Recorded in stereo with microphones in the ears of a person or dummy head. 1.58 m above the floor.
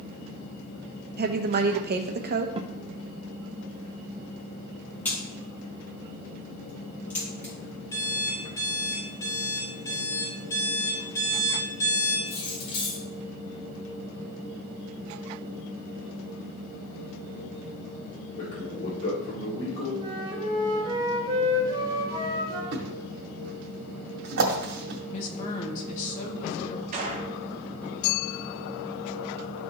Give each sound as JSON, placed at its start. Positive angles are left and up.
{"t": 1.2, "sound": "a woman speaking", "side_deg": -45, "distance_m": 0.9}
{"t": 2.6, "sound": "a guitar", "side_deg": -30, "distance_m": 0.7}
{"t": 5.0, "sound": "a crack", "side_deg": 10, "distance_m": 4.0}
{"t": 7.9, "sound": "an alarm clock", "side_deg": 20, "distance_m": 4.0}
{"t": 12.3, "sound": "keys jangling", "side_deg": 35, "distance_m": 4.5}
{"t": 18.4, "sound": "a man speaking", "side_deg": 45, "distance_m": 4.0}
{"t": 20.0, "sound": "a flute", "side_deg": -25, "distance_m": 3.0}
{"t": 22.7, "sound": "a thud", "side_deg": -65, "distance_m": 2.0}
{"t": 25.1, "sound": "a woman speaking", "side_deg": 45, "distance_m": 2.0}
{"t": 26.9, "sound": "a gunshot", "side_deg": -45, "distance_m": 2.0}